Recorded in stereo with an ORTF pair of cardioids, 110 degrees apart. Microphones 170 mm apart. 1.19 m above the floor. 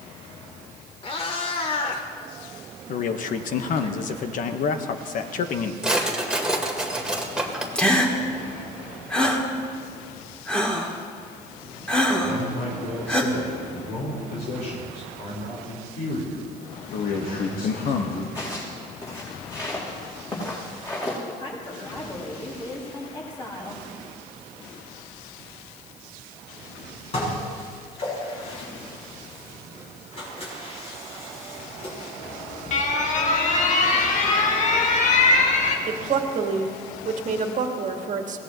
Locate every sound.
1.0 s a cat meowing: 35° left, 1.8 m
2.9 s a man speaking: 55° left, 1.2 m
5.8 s a drawer: 5° right, 2 m
7.8 s a gasp: 5° left, 2 m
12.2 s a man speaking: 70° left, 5 m
16.9 s a man speaking: 60° left, 1.5 m
18.4 s footsteps: 20° left, 6 m
21.3 s a woman speaking: 25° left, 6 m
27.1 s dishes clattering: 35° left, 6.5 m
32.2 s an alarm: 50° left, 1.9 m
35.9 s a woman speaking: 45° right, 1.8 m